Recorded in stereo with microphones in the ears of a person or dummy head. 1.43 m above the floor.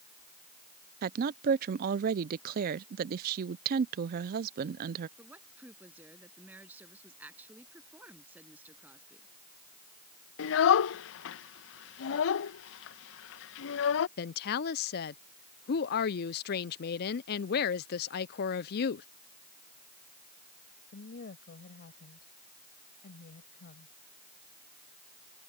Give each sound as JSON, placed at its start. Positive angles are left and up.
{"t": 1.0, "sound": "a woman speaking", "side_deg": -55}
{"t": 5.2, "sound": "a woman speaking", "side_deg": -10}
{"t": 10.4, "sound": "a child speaking", "side_deg": 70}
{"t": 14.2, "sound": "a woman speaking", "side_deg": 50}
{"t": 20.9, "sound": "a woman speaking", "side_deg": 55}